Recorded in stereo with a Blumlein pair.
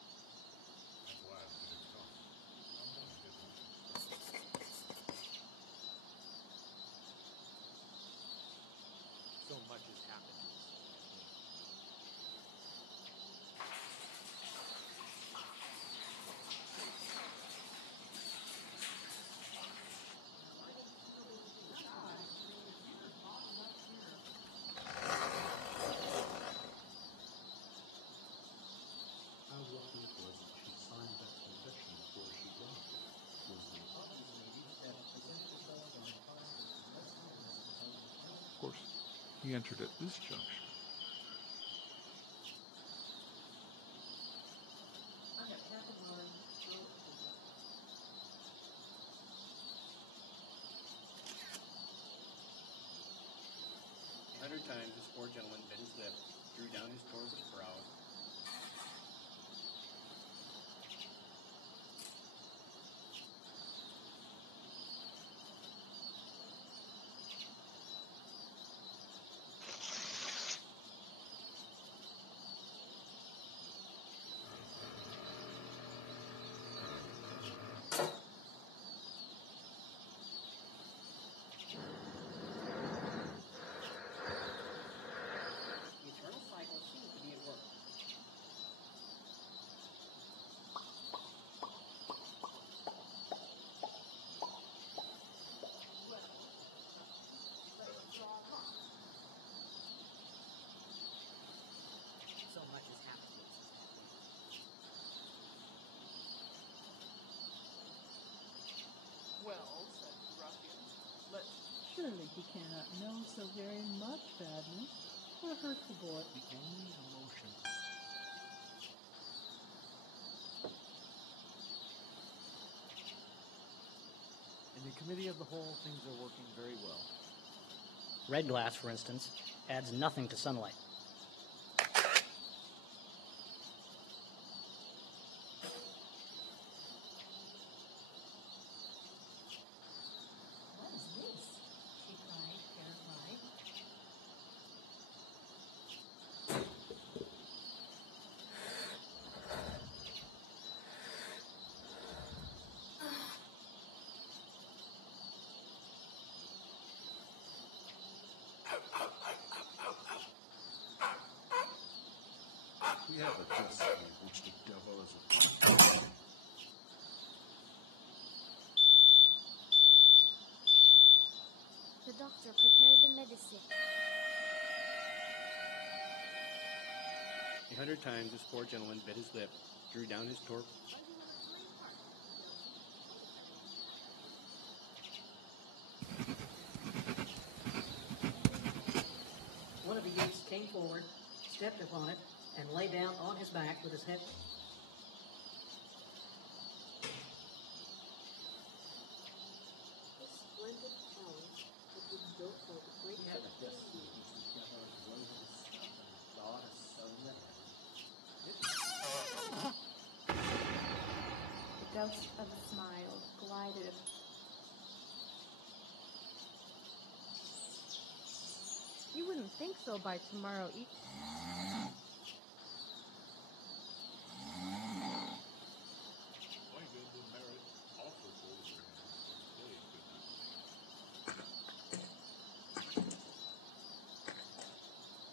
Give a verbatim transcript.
So much has happened to us. How lucky it was that she signed that confession before she died. Of course, he entered at this juncture. A hundred times this poor gentleman bit his lip, drew down his tortuous brows. So much has happened to us. Well, said the ruffian, let's... Surely he cannot know so very much badness. What hurts the boy? The only emotion... In the committee of the whole, things are working very well. Red glass, for instance, adds nothing to sunlight. What is this? She cried, terrified. We have a destiny which the devil is a... The doctor prepared the medicine. A hundred times this poor gentleman bit his lip, drew down his torp. One of the youths came forward, stepped upon it, and lay down on his back with his head. This splendid challenge that was built for the great we have a destiny which the devil is woven to stuff and God has sown the heaven. The ghost of a smile glided. You wouldn't think so by tomorrow evening.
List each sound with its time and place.
1.0 s a man speaking: 50° left, 7.5 m
4.0 s writing: 55° left, 1.1 m
9.4 s a man speaking: 50° right, 1.4 m
13.6 s dripping: 50° left, 1.0 m
20.4 s a man speaking: 70° left, 9 m
21.7 s a woman speaking: 60° left, 7.5 m
24.3 s a zipper: 40° left, 5 m
29.5 s a man speaking: 50° left, 4 m
33.9 s a man speaking: 70° left, 7.5 m
38.6 s a man speaking: 15° left, 0.8 m
40.1 s a bird: 50° left, 8.5 m
45.4 s a woman speaking: 70° left, 4 m
51.2 s a camera shutter: 30° right, 2.5 m
54.3 s a man speaking: 30° left, 4.5 m
58.5 s dishes clattering: 65° left, 4 m
62.0 s a camera shutter: 60° left, 5.5 m
69.6 s tearing paper: 5° left, 0.6 m
74.4 s a drill: 40° left, 7 m
77.9 s a door slam: 25° left, 3 m
81.7 s breathing: 15° left, 1.9 m
86.0 s a man speaking: 35° left, 5 m
90.8 s a pop: 40° left, 4 m
96.0 s a woman speaking: 70° left, 2.5 m
97.9 s a cowbell: 70° left, 6 m
102.5 s a man speaking: 65° right, 1.2 m
109.4 s a woman speaking: 5° left, 3.5 m
111.8 s a woman speaking: 5° left, 2 m
116.3 s a man speaking: 20° right, 1.9 m
117.7 s a piano: straight ahead, 2 m
120.6 s knocking: 55° right, 0.7 m
124.8 s a man speaking: 5° left, 1.5 m
128.3 s a man speaking: 20° left, 0.9 m
131.8 s a camera shutter: 45° right, 0.7 m
135.6 s a snare drum: 60° left, 7 m
140.7 s a woman speaking: 55° left, 5.5 m
146.5 s breathing: 45° left, 1.9 m
153.0 s breathing: 50° left, 5 m
158.7 s a dog barking: 50° left, 2.5 m
163.1 s a man speaking: 60° left, 2 m
165.3 s a door slam: 70° right, 0.9 m
168.8 s a fire alarm: 5° left, 2.5 m
172.1 s a woman speaking: 40° right, 0.9 m
173.7 s an alarm: 5° right, 3 m
177.7 s a man speaking: 40° left, 1.1 m
180.7 s a woman speaking: 65° right, 3.5 m
186.0 s writing: 40° right, 0.7 m
189.8 s a man speaking: 55° left, 5 m
194.3 s a rattle: 50° left, 7 m
200.2 s a woman speaking: 35° left, 5 m
203.2 s a man speaking: 55° left, 2.5 m
208.6 s a cupboard door: 15° left, 1.0 m
210.3 s an explosion: 30° right, 3 m
211.8 s a woman speaking: 40° left, 4 m
214.1 s a bell: 5° right, 3 m
217.3 s a bird: 45° left, 3.5 m
219.1 s a woman speaking: straight ahead, 0.7 m
220.9 s snoring: 10° right, 0.9 m
226.7 s a man speaking: 40° left, 2.5 m
231.3 s a thud: 45° left, 7 m